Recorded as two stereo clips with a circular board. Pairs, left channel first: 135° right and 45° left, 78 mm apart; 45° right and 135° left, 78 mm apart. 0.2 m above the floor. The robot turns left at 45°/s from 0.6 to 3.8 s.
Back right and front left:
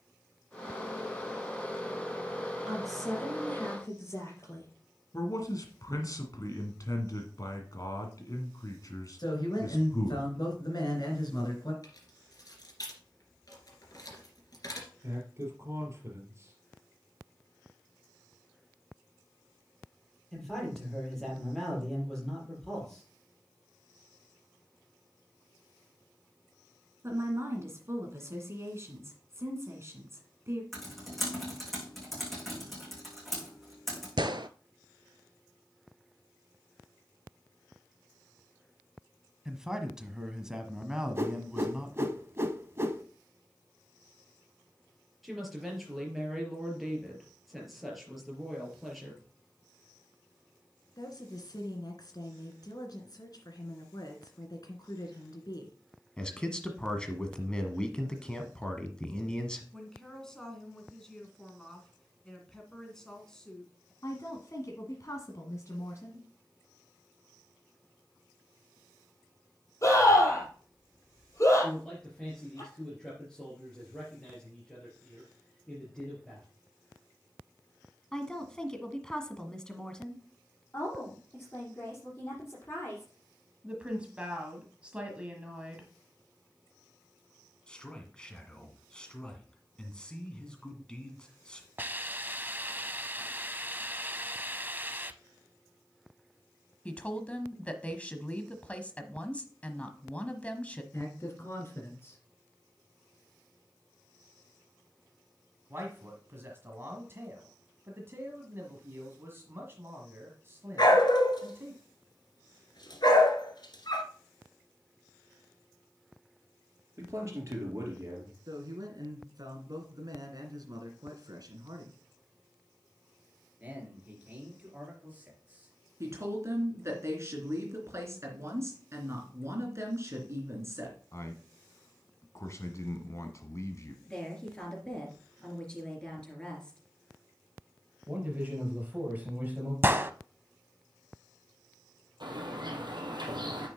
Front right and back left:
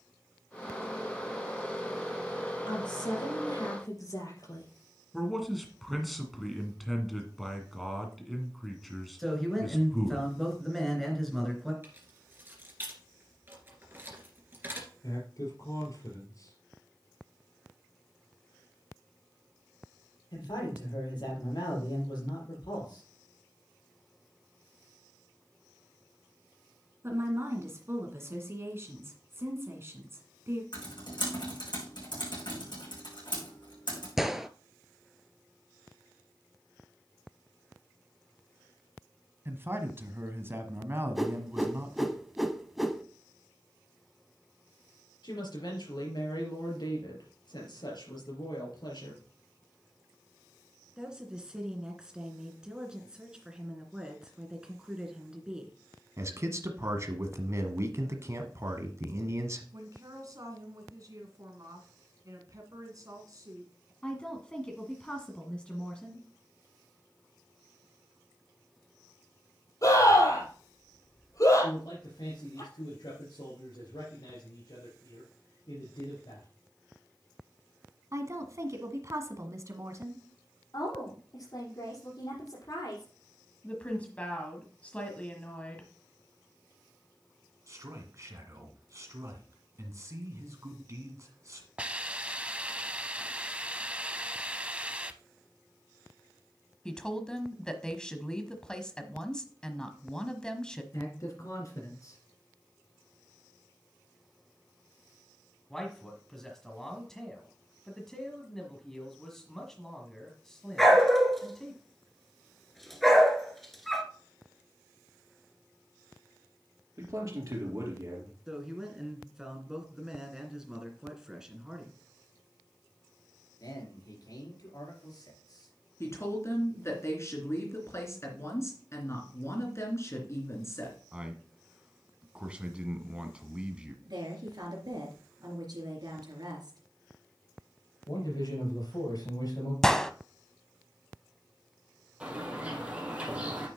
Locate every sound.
2.6 s a woman speaking: 35° right, 3.5 m; by 4.7 s 85° right, 3.5 m
5.1 s a man speaking: 135° right, 1.8 m
9.2 s a man speaking: 135° right, 3 m
11.8 s keys jangling: 165° right, 2.5 m
15.0 s a man speaking: 10° right, 3.5 m
20.3 s a man speaking: 50° right, 5.5 m
27.0 s a woman speaking: 90° left, 2 m
30.7 s typing on a keyboard: 45° right, 5.5 m
34.2 s a gunshot: 50° left, 0.6 m
39.5 s a man speaking: 120° left, 1.2 m
41.1 s a whoosh: 50° left, 0.7 m
45.2 s a woman speaking: 45° right, 4 m
51.0 s a woman speaking: 145° right, 2.5 m
56.2 s a man speaking: 150° left, 1.3 m
59.7 s a woman speaking: 145° left, 2.5 m
64.0 s a woman speaking: 115° right, 1.5 m
69.8 s a scream: 85° right, 5 m
71.6 s a man speaking: 55° right, 4 m
78.1 s a woman speaking: 150° left, 1.4 m
80.7 s a woman speaking: 75° right, 6 m
83.6 s a woman speaking: 5° right, 1.6 m
87.7 s a man speaking: 150° left, 2 m
91.8 s a hiss: 75° left, 0.5 m
96.8 s a woman speaking: 105° right, 1.1 m
100.9 s a man speaking: 80° right, 3 m
105.7 s a man speaking: 35° left, 1.5 m
110.8 s a dog barking: 135° right, 1.3 m
117.0 s a man speaking: 95° left, 3.5 m
118.5 s a man speaking: 55° left, 2 m
123.6 s a man speaking: 25° right, 4 m
126.0 s a woman speaking: straight ahead, 3 m
131.1 s a man speaking: 155° right, 1.3 m
134.1 s a woman speaking: 150° left, 3.5 m
138.1 s a man speaking: 25° right, 5 m
139.8 s a gunshot: 30° left, 0.6 m
142.2 s a bird: 60° left, 1.9 m